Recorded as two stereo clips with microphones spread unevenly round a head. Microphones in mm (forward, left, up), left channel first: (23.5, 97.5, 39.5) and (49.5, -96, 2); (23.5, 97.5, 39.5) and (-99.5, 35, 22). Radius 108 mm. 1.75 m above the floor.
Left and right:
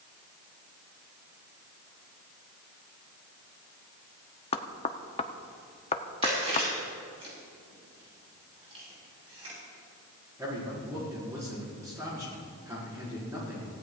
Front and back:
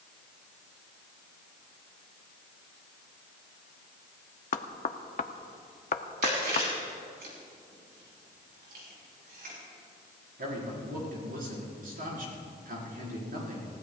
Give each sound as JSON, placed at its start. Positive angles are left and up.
{"t": 4.5, "sound": "knocking", "azimuth_deg": 45, "distance_m": 0.8}
{"t": 6.2, "sound": "chewing", "azimuth_deg": -150, "distance_m": 6.0}
{"t": 10.4, "sound": "a man speaking", "azimuth_deg": -160, "distance_m": 5.5}